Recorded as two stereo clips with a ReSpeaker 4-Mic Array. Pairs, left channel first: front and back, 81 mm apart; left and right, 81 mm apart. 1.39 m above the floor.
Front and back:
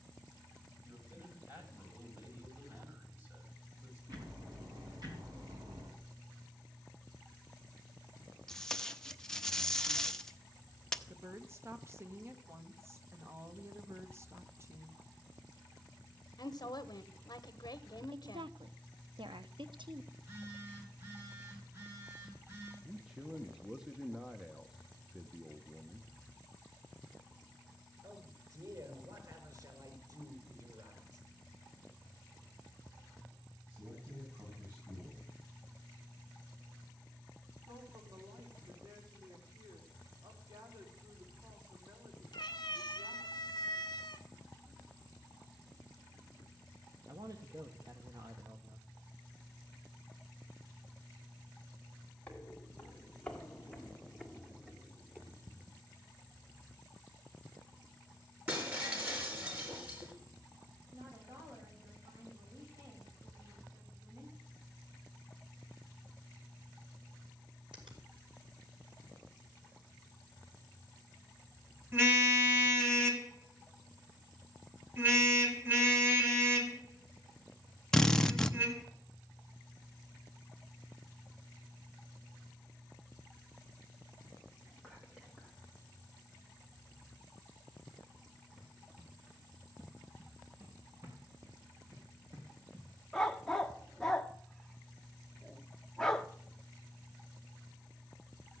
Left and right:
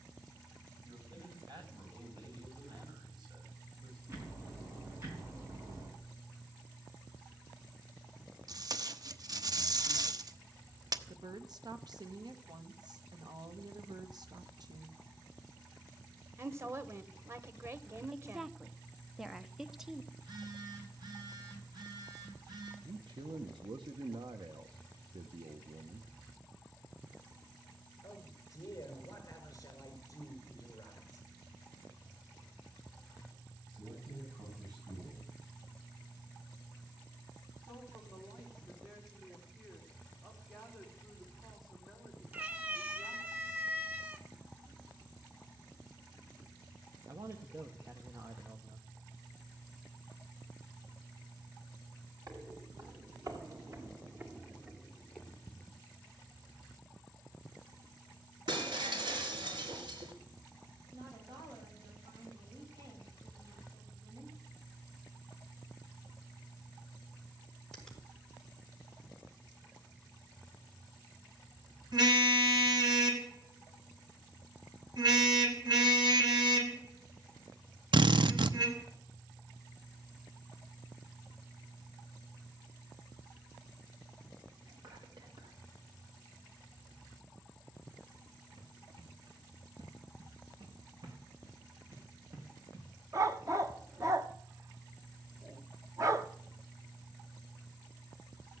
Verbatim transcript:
You know, maybe just ask them a little, maybe it doesn't matter, he said. The birds stopped singing at once, and all the other birds stopped too. And so it went, like a great game of chess. Exactly. There are fifteen. You killing wusses and night owls, said the old woman. Oh dear, whatever shall I do, Peter Rabbit? Selecting a proper school. Oh, from the light the dancing appears, upgathered through the cross of melody, with rapture. I wanted to go to Katerina Ivanovna. Not a dollar of your fine will we pay, is the answer of the women.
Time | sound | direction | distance
0.8 | a man speaking | 120° right | 7 m
4.1 | ticking | 145° right | 4.5 m
8.5 | tape being pulled | 80° right | 0.9 m
11.1 | a woman speaking | 120° right | 1.5 m
16.4 | a woman speaking | 35° right | 1.1 m
18.1 | a woman speaking | 175° right | 0.9 m
20.1 | a phone buzzing | 125° right | 8.5 m
22.8 | a man speaking | 95° right | 1.0 m
28.0 | a man speaking | 140° left | 5.5 m
33.7 | a man speaking | 120° right | 9 m
37.7 | a woman speaking | 175° right | 4 m
42.3 | a cat meowing | 25° right | 1.6 m
47.1 | a man speaking | 140° right | 1.3 m
52.3 | footsteps | 70° right | 2.5 m
58.5 | breaking glass | 110° right | 4.5 m
60.9 | a woman speaking | 130° right | 8 m
67.7 | a finger snap | 175° left | 6.5 m
71.9 | a car horn | 120° right | 3.5 m
77.9 | a drill | 80° right | 0.7 m
84.6 | whispering | 105° right | 2.5 m
88.6 | running footsteps | 105° right | 3.5 m
93.1 | a dog barking | 80° right | 1.0 m